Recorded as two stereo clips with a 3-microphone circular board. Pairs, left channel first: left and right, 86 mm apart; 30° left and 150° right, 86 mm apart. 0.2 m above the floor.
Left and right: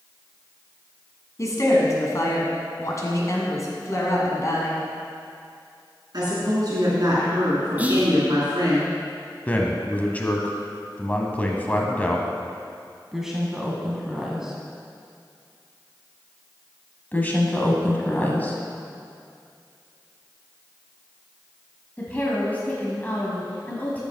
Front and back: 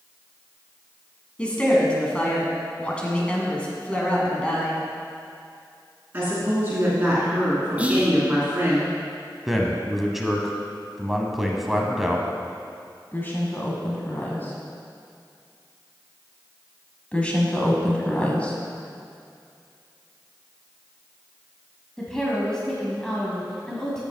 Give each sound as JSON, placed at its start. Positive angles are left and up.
{"t": 1.4, "sound": "a woman speaking", "azimuth_deg": 100, "distance_m": 1.9}
{"t": 6.1, "sound": "a woman speaking", "azimuth_deg": -90, "distance_m": 2.5}
{"t": 7.8, "sound": "whispering", "azimuth_deg": -115, "distance_m": 1.1}
{"t": 9.5, "sound": "a man speaking", "azimuth_deg": 125, "distance_m": 1.0}
{"t": 13.1, "sound": "a woman speaking", "azimuth_deg": -10, "distance_m": 1.1}
{"t": 17.1, "sound": "a woman speaking", "azimuth_deg": 75, "distance_m": 1.3}
{"t": 22.0, "sound": "a woman speaking", "azimuth_deg": 95, "distance_m": 1.4}